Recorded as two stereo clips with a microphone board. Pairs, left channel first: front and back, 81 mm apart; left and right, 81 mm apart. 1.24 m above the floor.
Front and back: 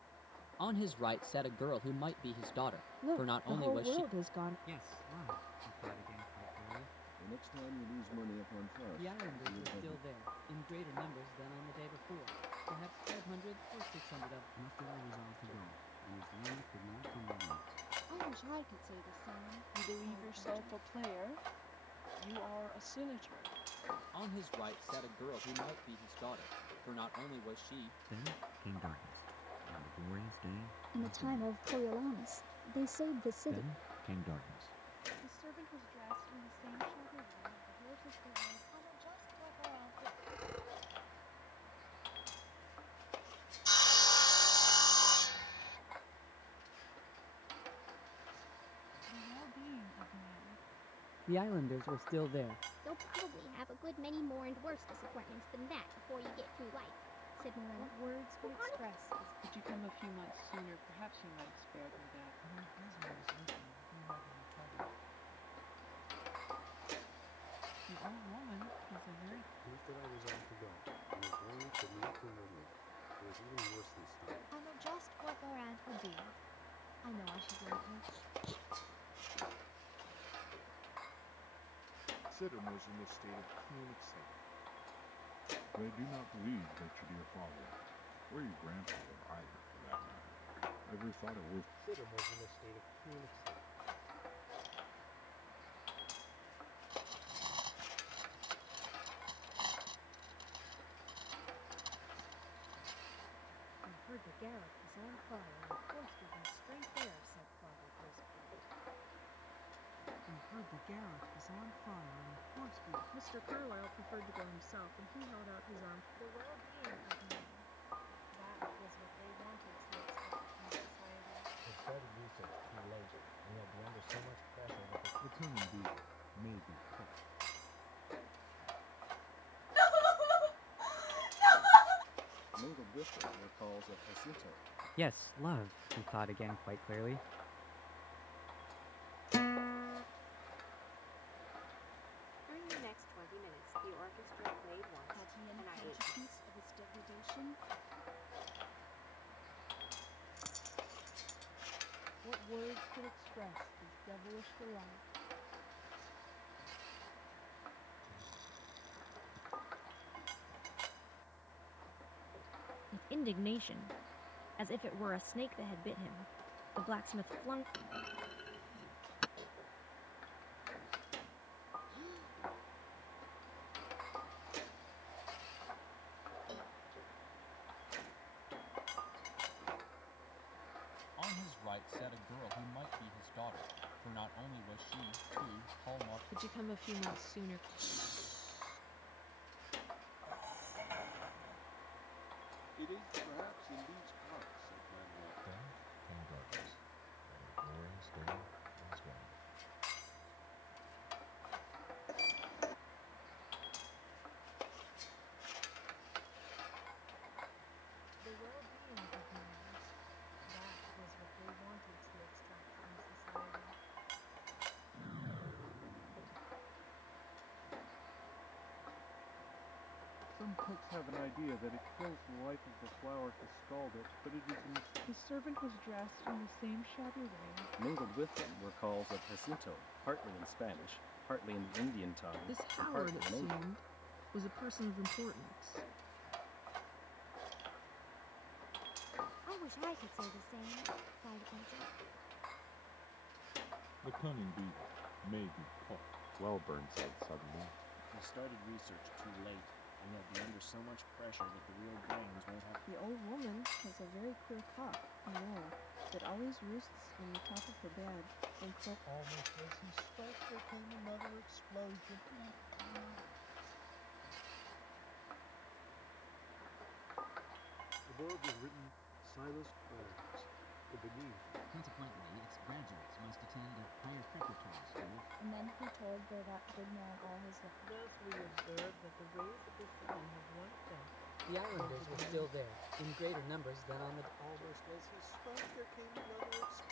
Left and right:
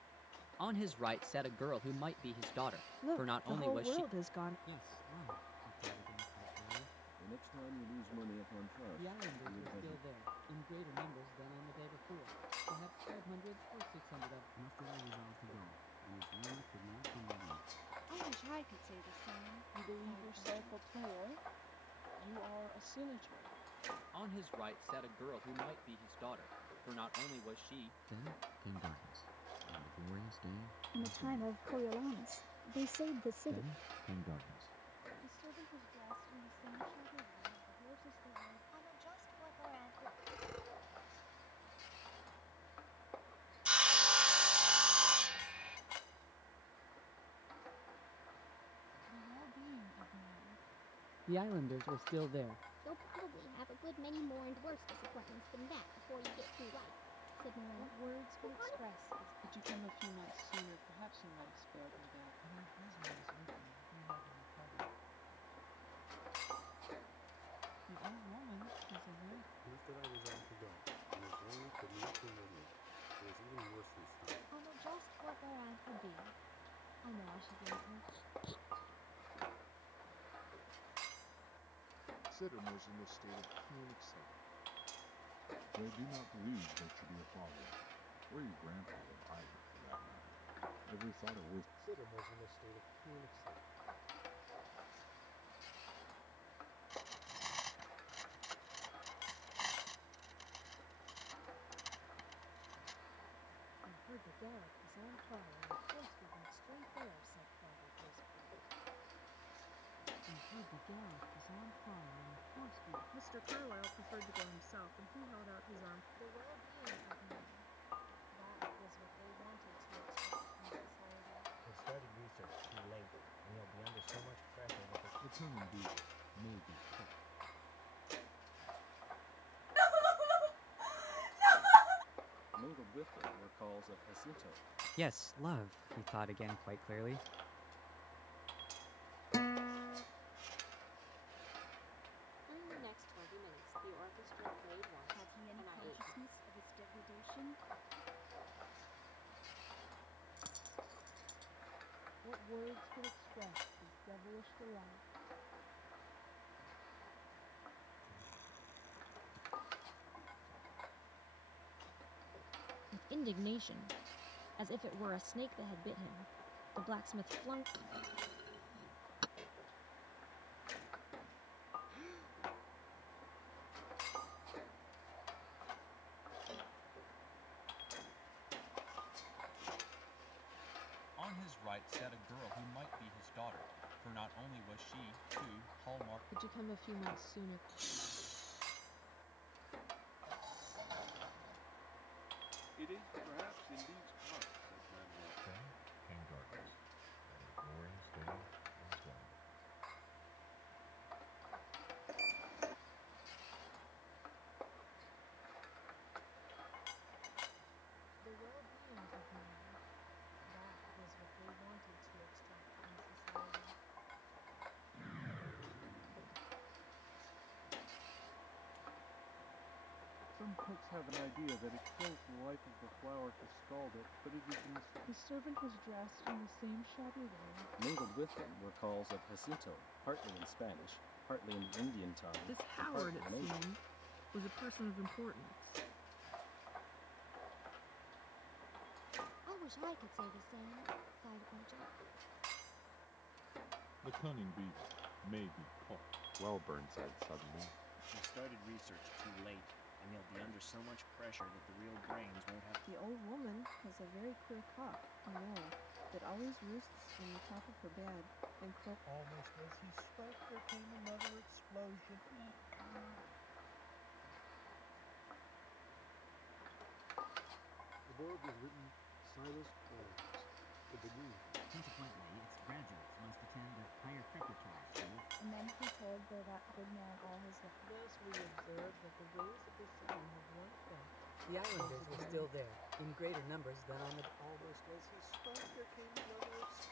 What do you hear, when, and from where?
0.6 s a man speaking: 10° right
3.0 s a woman speaking: straight behind
4.7 s a man speaking: 105° left
7.2 s a man speaking: 35° left
9.0 s a man speaking: 80° right
14.6 s a man speaking: 40° right
18.1 s a woman speaking: 175° left
19.7 s a woman speaking: 85° right
24.1 s a man speaking: 15° right
28.1 s a man speaking: 120° right
30.9 s a woman speaking: 145° right
33.5 s a man speaking: 95° right
35.2 s a woman speaking: 100° right
38.7 s a woman speaking: 175° right
40.2 s breathing: 145° right
43.6 s sawing: 15° right
49.1 s a woman speaking: 65° right
51.3 s a man speaking: 55° right
52.9 s a woman speaking: 100° left
57.8 s a woman speaking: 120° right
59.4 s a woman speaking: 110° right
62.4 s a woman speaking: 50° left
67.9 s a woman speaking: 105° right
69.6 s a man speaking: 30° right
74.5 s a woman speaking: 85° right
78.1 s writing: 85° left
82.3 s a man speaking: 55° left
85.8 s a man speaking: 60° right
91.8 s a man speaking: 75° right
96.9 s cutlery clinking: straight behind
103.8 s a woman speaking: 105° right
110.3 s a woman speaking: 95° left
113.1 s a woman speaking: 140° right
116.2 s a woman speaking: 115° right
121.7 s a man speaking: 175° left
125.2 s a man speaking: 125° left
129.8 s a scream: 40° right
132.6 s a man speaking: 10° right
135.0 s a man speaking: 15° right
139.3 s a guitar: 50° left
142.5 s a woman speaking: 60° right
145.1 s a woman speaking: 20° left
150.4 s a dropped coin: 85° right
152.2 s a woman speaking: 95° right
158.0 s chewing: 150° left
162.9 s a woman speaking: 65° right
167.7 s a clunk: 80° right
169.4 s a pop: 165° right
171.9 s a gasp: 170° right
176.5 s a cowbell: 170° right
181.2 s a man speaking: 5° left
186.3 s a woman speaking: 85° left
187.7 s laughter: straight ahead
190.3 s dishes clattering: 120° right
192.8 s a man speaking: 20° right
195.4 s a man speaking: 155° left
202.1 s a sliding door: 40° right
208.2 s a woman speaking: 120° right
214.9 s a whoosh: straight behind
220.3 s a man speaking: 50° right
225.1 s a woman speaking: 70° right
227.8 s a man speaking: 75° left
232.5 s a woman speaking: 160° left
239.5 s a woman speaking: 60° right
244.0 s a man speaking: 5° right
246.4 s a man speaking: 10° right
248.1 s a man speaking: 5° left
252.9 s a woman speaking: 40° right
259.1 s a man speaking: 35° right
262.3 s a child speaking: 25° left
268.1 s a man speaking: 80° left
271.7 s a man speaking: 150° right
275.4 s a woman speaking: 140° left
277.8 s a woman speaking: 65° left
281.5 s a man speaking: 140° right
284.4 s a man speaking: 135° right